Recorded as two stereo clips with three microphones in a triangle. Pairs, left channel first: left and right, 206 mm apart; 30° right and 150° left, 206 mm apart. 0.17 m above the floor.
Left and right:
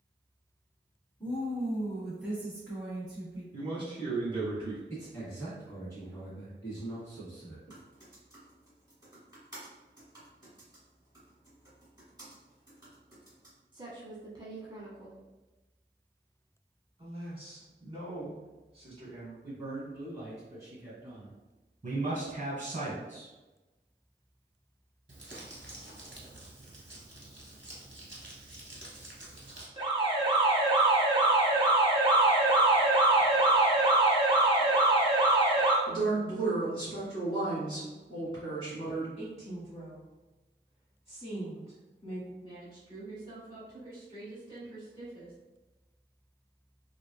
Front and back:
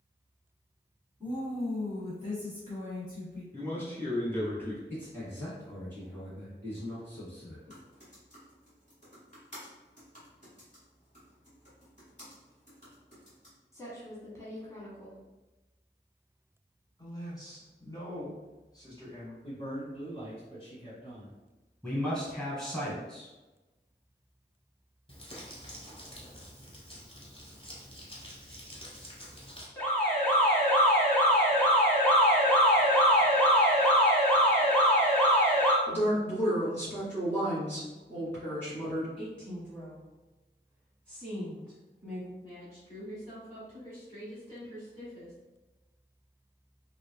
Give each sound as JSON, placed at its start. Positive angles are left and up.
{"t": 1.2, "sound": "a woman speaking", "azimuth_deg": 85, "distance_m": 1.1}
{"t": 3.5, "sound": "a man speaking", "azimuth_deg": -95, "distance_m": 1.3}
{"t": 4.9, "sound": "a man speaking", "azimuth_deg": 35, "distance_m": 1.2}
{"t": 7.7, "sound": "typing on a keyboard", "azimuth_deg": -35, "distance_m": 1.7}
{"t": 13.7, "sound": "a woman speaking", "azimuth_deg": -80, "distance_m": 1.0}
{"t": 17.0, "sound": "a man speaking", "azimuth_deg": -80, "distance_m": 1.2}
{"t": 19.4, "sound": "a man speaking", "azimuth_deg": -35, "distance_m": 1.9}
{"t": 21.8, "sound": "a man speaking", "azimuth_deg": -115, "distance_m": 1.4}
{"t": 25.1, "sound": "crumpling", "azimuth_deg": -90, "distance_m": 1.1}
{"t": 29.8, "sound": "an alarm", "azimuth_deg": -105, "distance_m": 0.7}
{"t": 35.9, "sound": "a woman speaking", "azimuth_deg": 45, "distance_m": 1.7}
{"t": 39.2, "sound": "a woman speaking", "azimuth_deg": 55, "distance_m": 1.9}
{"t": 42.4, "sound": "a woman speaking", "azimuth_deg": -70, "distance_m": 1.6}